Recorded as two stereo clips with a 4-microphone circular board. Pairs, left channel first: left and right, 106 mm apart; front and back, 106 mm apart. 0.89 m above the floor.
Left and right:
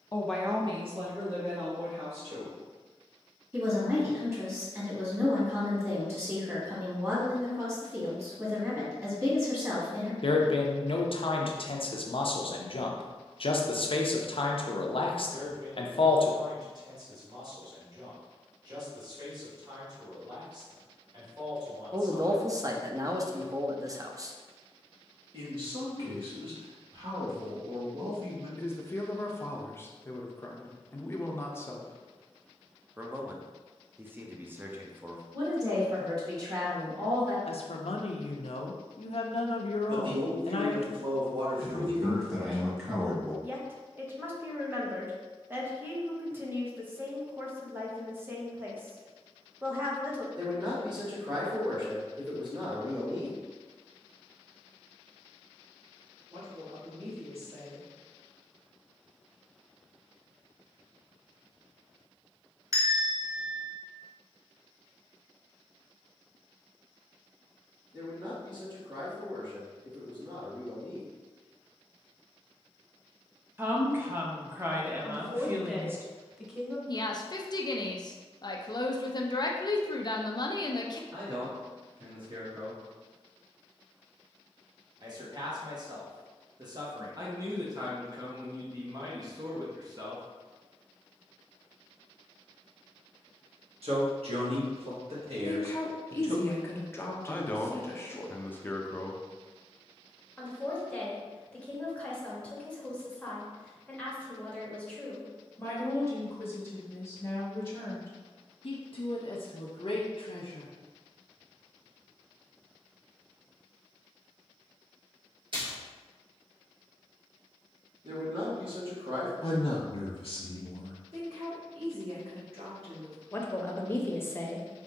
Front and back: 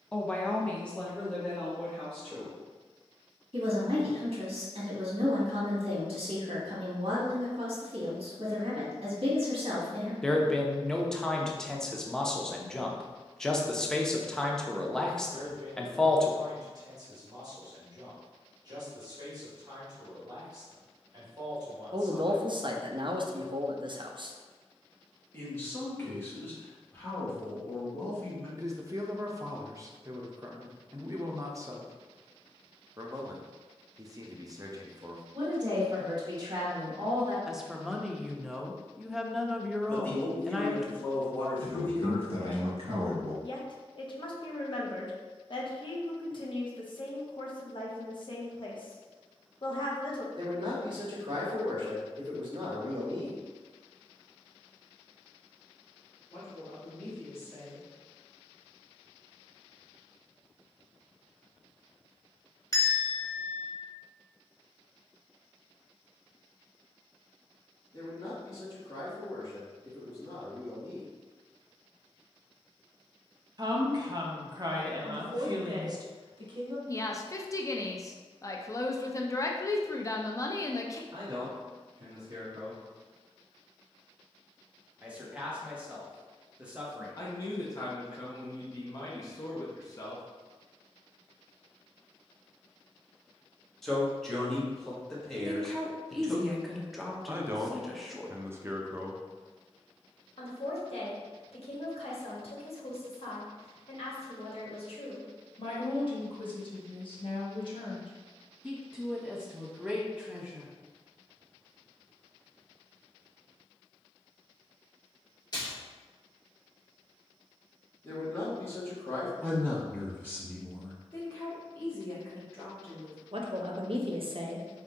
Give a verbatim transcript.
Oh, by all means, let her live in Elwood House too. He was a mighty huntress, and it was no uncommon thing to see her coming waddling across the fields with a rabbit as big as herself in her... There had been no time to tense his muscles and jump, just the space of time to relax them and fall to... Time to tense his muscles and jump, just the space of time to relax them and fall to one side. Oh, the doleful sight that now is to behold at this house. In some cases, powerful or wealthy... It is the field of our fathers, they would have cried, and we will not sell it. For a moment, he seemed to be searching for... What a day for her to be traveling all that... As for money, you know, you have none of your own. But the old and I have to flow of water through the earth that I am a coward. Yet, it must be remembered that he who continues the same course of life in the same place will have little... There would not be such a cry for worship if it was not a real need. What will Epimetheus say? There would not be such a cry for worship if it was not a real need. Come, come, cried Emma, feeling... The kingdom? He asked fifty guineas. I closed with him directly, threw down the money, and the king... I know, and the scarecrow. I surpassed myself. The suffering. I knew the time would come when you'd be mighty sore with yourself. So Johnny plucked the pears. Look how easy I could have dropped I don't. And the scarecrow. On the fourth day, the king of Caesar took his host aside and asked him whether it was true. My old inquisitiveness now returned. Peep to it as to a great treasure. There would not be such a cry. I'm not nervous anymore. Think how easy I could have dropped him. What will Epimetheus say?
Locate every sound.
0.1 s a woman speaking: 80° left, 0.5 m; by 2.5 s 80° right, 3 m
3.5 s a woman speaking: 155° right, 1.8 m
10.2 s a man speaking: 85° left, 0.6 m
15.3 s a man speaking: 135° right, 1.9 m
21.9 s a man speaking: 145° right, 0.6 m
25.3 s a man speaking: 65° right, 1.7 m
28.6 s a man speaking: 140° left, 0.6 m
33.0 s a man speaking: 150° right, 0.6 m
35.3 s a woman speaking: 135° right, 1.5 m
37.5 s a woman speaking: 95° left, 0.6 m
39.9 s a man speaking: 70° right, 1.4 m
41.6 s a man speaking: 165° right, 1.4 m
43.4 s a woman speaking: 25° right, 1.0 m
50.4 s a man speaking: 140° right, 1.8 m
56.3 s a woman speaking: 65° right, 2.0 m
62.7 s a bell: 45° right, 0.9 m
67.9 s a man speaking: 50° right, 2.0 m
73.6 s a woman speaking: 150° right, 0.8 m
75.0 s a woman speaking: 175° right, 1.2 m
76.9 s a woman speaking: 50° left, 0.5 m
81.1 s a man speaking: 130° right, 1.2 m
85.0 s a man speaking: 105° right, 1.1 m
87.2 s a man speaking: 45° right, 1.0 m
93.8 s a man speaking: 85° right, 1.3 m
95.5 s a woman speaking: 90° left, 0.7 m
97.3 s a man speaking: 140° left, 0.5 m
100.4 s a woman speaking: 10° left, 1.3 m
105.6 s a woman speaking: 25° left, 1.3 m
108.6 s a woman speaking: 100° left, 1.0 m
115.5 s a splash: 50° right, 1.5 m
118.0 s a man speaking: 65° right, 1.7 m
119.4 s a man speaking: 100° left, 1.0 m
121.1 s a woman speaking: 65° right, 1.8 m
123.3 s a woman speaking: 155° left, 0.7 m